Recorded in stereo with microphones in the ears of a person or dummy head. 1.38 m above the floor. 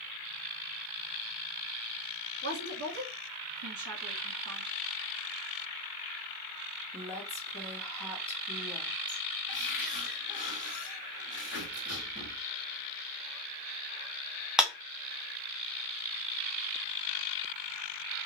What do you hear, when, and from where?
2.4 s a woman speaking: 55° right (ahead or behind), 1.5 m
6.9 s a woman speaking: 10° left (ahead or behind), 1.8 m
9.5 s a cupboard door: 45° left (ahead or behind), 1.2 m
14.6 s a clap: centre (ahead or behind), 0.8 m